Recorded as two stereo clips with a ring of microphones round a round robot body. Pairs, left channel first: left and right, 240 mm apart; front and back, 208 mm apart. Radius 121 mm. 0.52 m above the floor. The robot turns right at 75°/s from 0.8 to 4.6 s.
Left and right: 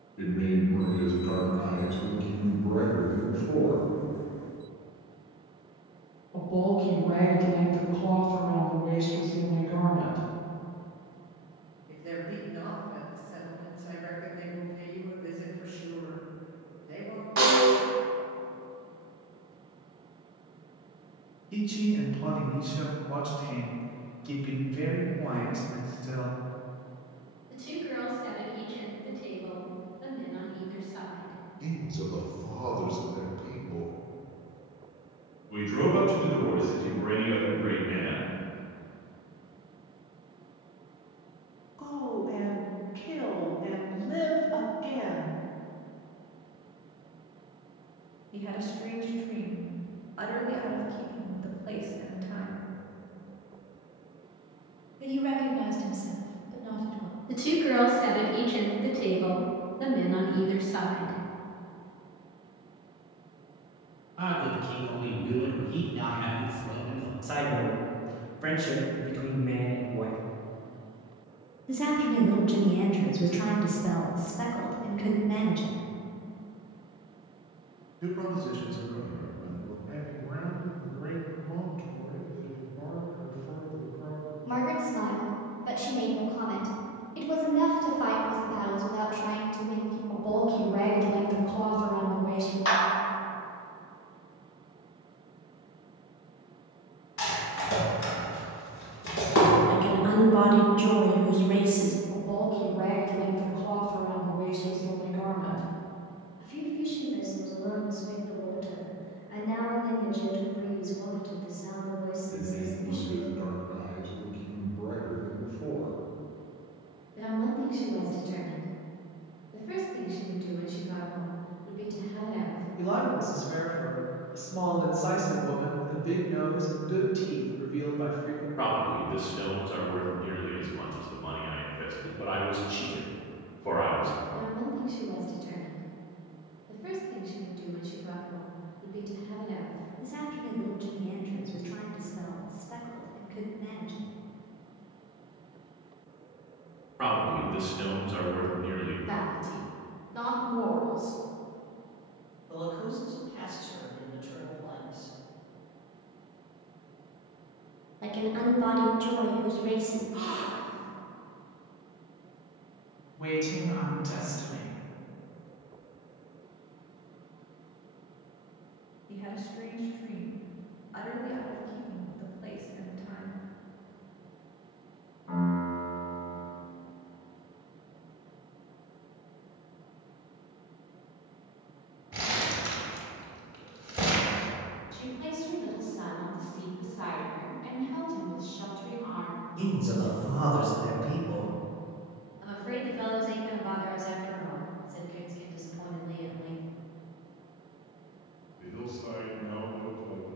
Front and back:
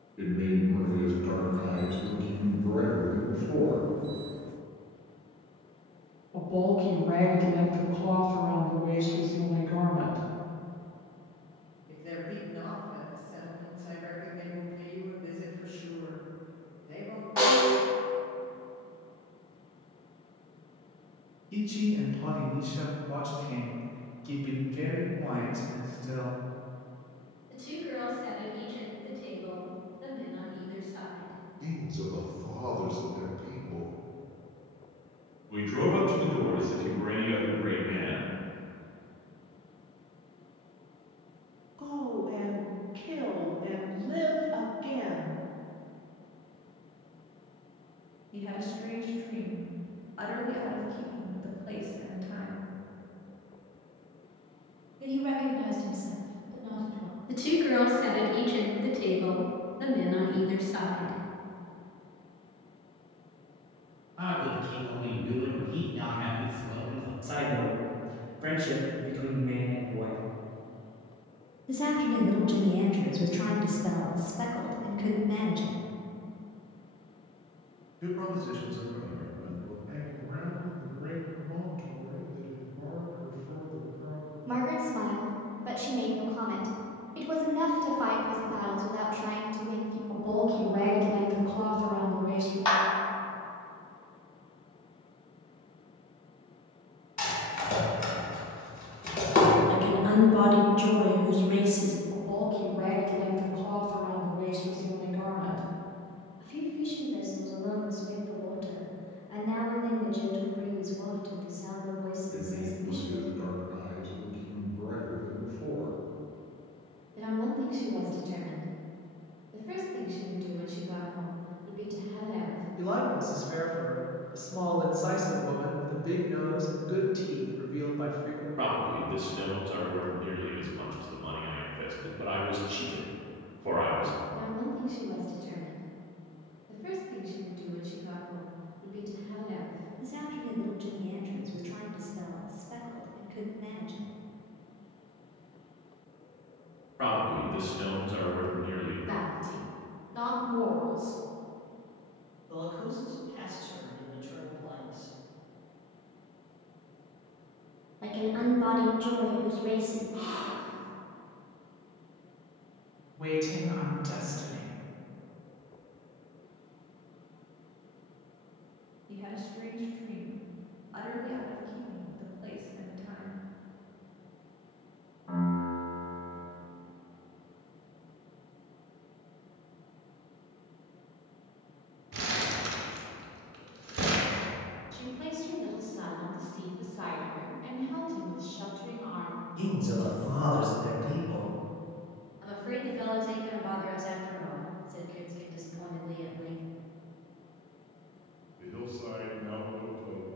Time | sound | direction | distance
0.2 | a man speaking | 95° left | 1.3 m
6.3 | a woman speaking | 25° left | 2.0 m
11.9 | a woman speaking | 40° right | 1.1 m
17.4 | a snare drum | 85° right | 1.5 m
21.5 | a man speaking | 10° right | 1.0 m
27.5 | a woman speaking | straight ahead | 1.8 m
31.6 | a man speaking | 135° right | 0.6 m
35.5 | a man speaking | 60° left | 1.6 m
41.8 | a woman speaking | 155° left | 0.7 m
48.3 | a woman speaking | 45° right | 0.8 m
55.0 | a woman speaking | 130° right | 0.7 m
57.3 | a woman speaking | 20° left | 1.0 m
64.2 | a man speaking | 130° right | 1.1 m
67.2 | a man speaking | straight behind | 0.9 m
71.7 | a woman speaking | 10° left | 0.6 m
78.0 | a man speaking | 50° right | 0.7 m
79.9 | a man speaking | 170° right | 0.8 m
84.5 | a woman speaking | 110° left | 0.8 m
90.1 | a woman speaking | straight ahead | 1.7 m
92.7 | a clap | 65° left | 1.4 m
97.2 | a rattle | 50° left | 1.2 m
99.7 | a woman speaking | 10° right | 0.7 m
102.1 | a woman speaking | 15° left | 1.6 m
106.4 | a woman speaking | 60° left | 1.4 m
112.3 | a man speaking | 15° left | 1.5 m
117.2 | a woman speaking | 140° left | 0.9 m
122.8 | a woman speaking | 55° left | 0.8 m
128.6 | a man speaking | 140° left | 0.7 m
134.3 | a woman speaking | 30° right | 1.1 m
140.0 | a woman speaking | 165° left | 0.7 m
147.0 | a man speaking | straight ahead | 1.2 m
149.1 | a woman speaking | straight ahead | 1.4 m
152.5 | a man speaking | 5° right | 1.6 m
158.0 | a woman speaking | 80° right | 0.8 m
160.1 | a gasp | 85° right | 0.9 m
163.2 | a woman speaking | 85° left | 1.3 m
169.1 | a woman speaking | 120° left | 1.0 m
175.3 | a piano | 45° left | 1.7 m
182.1 | crumpling | 170° right | 0.6 m
184.9 | a woman speaking | 55° left | 1.3 m
189.6 | a man speaking | 5° left | 1.5 m
192.4 | a woman speaking | 40° left | 1.5 m
198.6 | a man speaking | 105° left | 0.9 m